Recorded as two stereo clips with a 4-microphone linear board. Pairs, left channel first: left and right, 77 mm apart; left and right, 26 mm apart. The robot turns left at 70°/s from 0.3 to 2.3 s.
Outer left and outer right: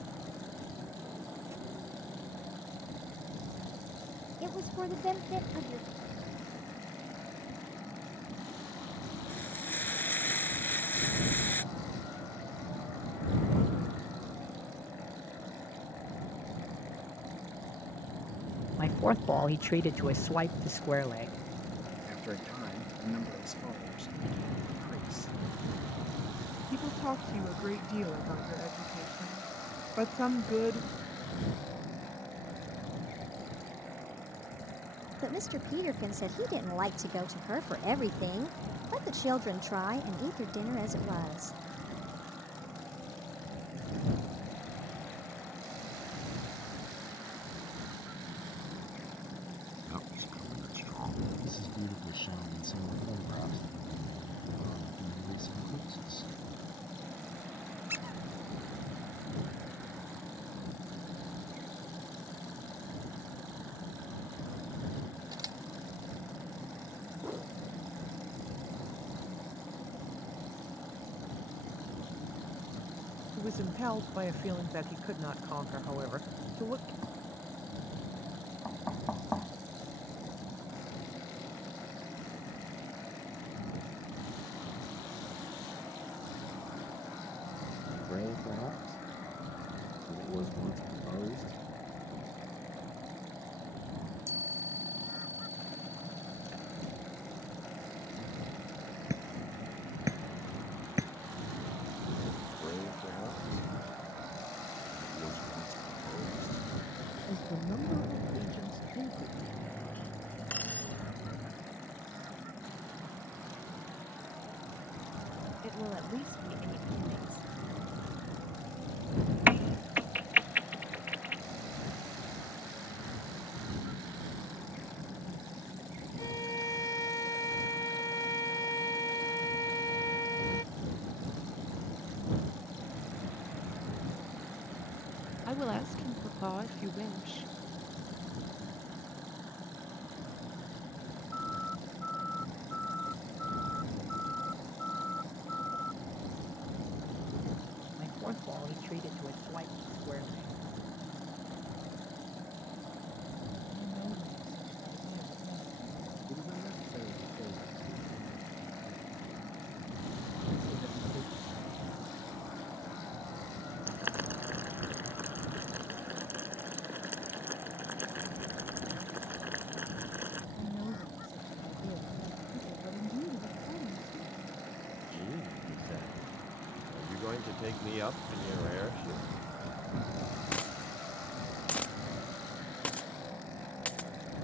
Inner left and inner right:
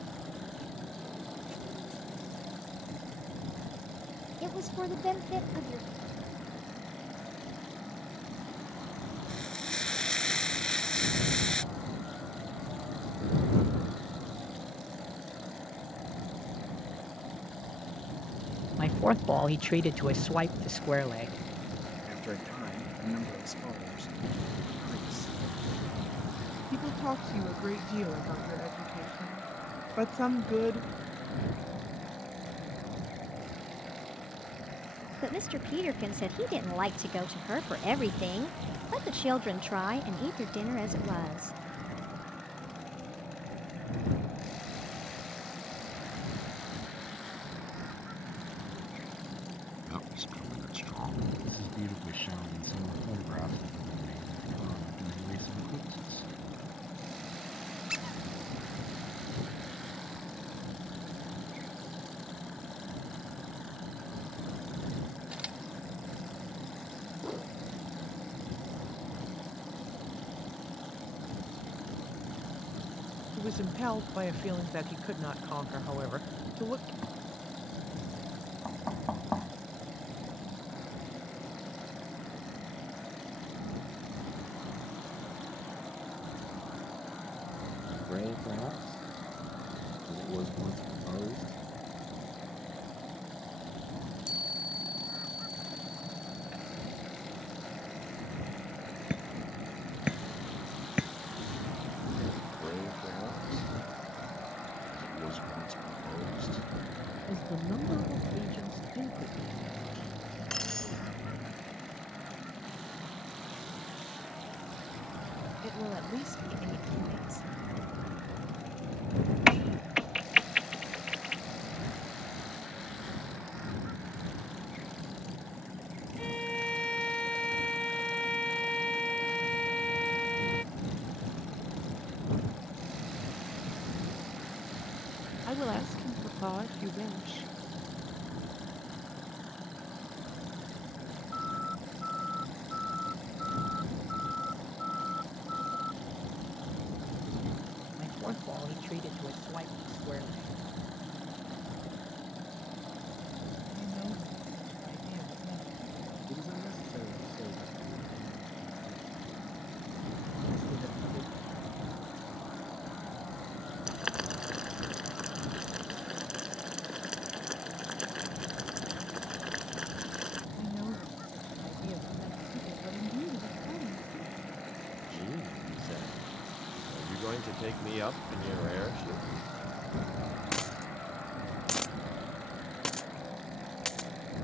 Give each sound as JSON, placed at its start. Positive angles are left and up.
{"t": 4.4, "sound": "a woman speaking", "side_deg": -20}
{"t": 9.3, "sound": "frying", "side_deg": 25}
{"t": 18.8, "sound": "a man speaking", "side_deg": 35}
{"t": 22.1, "sound": "a man speaking", "side_deg": -5}
{"t": 26.7, "sound": "a woman speaking", "side_deg": 0}
{"t": 35.2, "sound": "a woman speaking", "side_deg": -45}
{"t": 49.9, "sound": "a man speaking", "side_deg": -30}
{"t": 51.4, "sound": "a man speaking", "side_deg": 90}
{"t": 57.9, "sound": "a squeak", "side_deg": -30}
{"t": 65.3, "sound": "a camera shutter", "side_deg": -60}
{"t": 67.2, "sound": "a whoosh", "side_deg": -25}
{"t": 73.4, "sound": "a woman speaking", "side_deg": -30}
{"t": 77.0, "sound": "a thud", "side_deg": -60}
{"t": 78.7, "sound": "knocking", "side_deg": 10}
{"t": 88.0, "sound": "a man speaking", "side_deg": 40}
{"t": 94.0, "sound": "a chime", "side_deg": -35}
{"t": 99.1, "sound": "hammering", "side_deg": -45}
{"t": 102.5, "sound": "a man speaking", "side_deg": 35}
{"t": 107.3, "sound": "a man speaking", "side_deg": 70}
{"t": 109.4, "sound": "cutlery clinking", "side_deg": 20}
{"t": 115.6, "sound": "a woman speaking", "side_deg": -20}
{"t": 119.5, "sound": "a crack", "side_deg": -25}
{"t": 126.2, "sound": "a violin", "side_deg": 45}
{"t": 135.5, "sound": "a woman speaking", "side_deg": 5}
{"t": 141.3, "sound": "a siren", "side_deg": 10}
{"t": 148.0, "sound": "a man speaking", "side_deg": -25}
{"t": 153.8, "sound": "a woman speaking", "side_deg": 80}
{"t": 156.3, "sound": "a man speaking", "side_deg": 25}
{"t": 163.9, "sound": "boiling", "side_deg": -30}
{"t": 170.6, "sound": "a woman speaking", "side_deg": 70}
{"t": 175.1, "sound": "a man speaking", "side_deg": -20}
{"t": 180.5, "sound": "a dropped coin", "side_deg": 20}